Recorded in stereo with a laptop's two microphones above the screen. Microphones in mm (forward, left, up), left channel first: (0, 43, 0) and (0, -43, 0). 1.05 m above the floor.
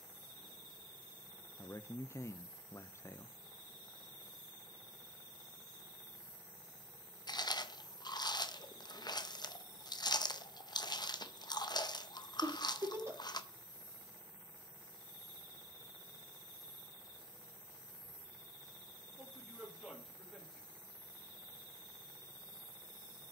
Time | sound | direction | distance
1.6 | a man speaking | 30° left (ahead or behind) | 0.5 m
7.3 | chewing | 55° left (ahead or behind) | 0.6 m
12.4 | a giggle | 30° right (ahead or behind) | 1.6 m
19.2 | a man speaking | centre (ahead or behind) | 2.5 m